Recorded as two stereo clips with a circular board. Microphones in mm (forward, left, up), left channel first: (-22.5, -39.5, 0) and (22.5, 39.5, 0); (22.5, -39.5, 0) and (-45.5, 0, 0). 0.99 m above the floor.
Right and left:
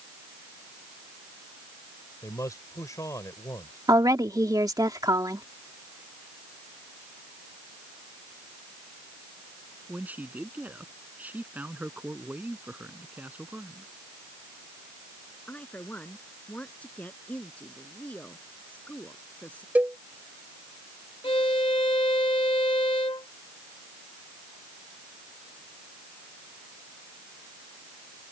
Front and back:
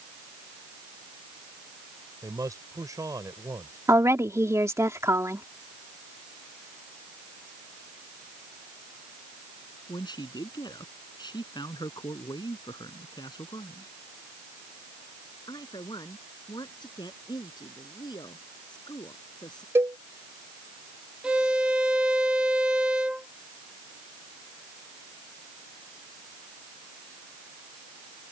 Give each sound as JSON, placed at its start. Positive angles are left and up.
{"t": 2.2, "sound": "a man speaking", "azimuth_deg": -170}
{"t": 3.9, "sound": "a woman speaking", "azimuth_deg": 100}
{"t": 9.9, "sound": "a man speaking", "azimuth_deg": -15}
{"t": 15.5, "sound": "a woman speaking", "azimuth_deg": -45}
{"t": 19.8, "sound": "a cowbell", "azimuth_deg": 125}
{"t": 21.2, "sound": "a violin", "azimuth_deg": -135}